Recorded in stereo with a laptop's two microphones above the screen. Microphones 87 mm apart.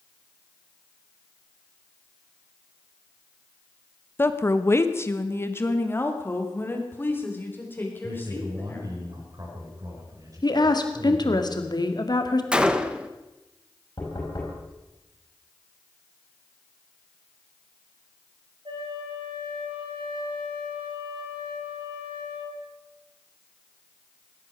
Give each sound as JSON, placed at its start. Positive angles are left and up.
{"t": 4.2, "sound": "a woman speaking", "side_deg": 25, "distance_m": 0.9}
{"t": 8.0, "sound": "a man speaking", "side_deg": -40, "distance_m": 9.0}
{"t": 10.4, "sound": "a woman speaking", "side_deg": 55, "distance_m": 2.0}
{"t": 12.5, "sound": "a gunshot", "side_deg": -10, "distance_m": 0.9}
{"t": 14.0, "sound": "knocking", "side_deg": 50, "distance_m": 5.0}
{"t": 18.6, "sound": "a flute", "side_deg": -75, "distance_m": 5.0}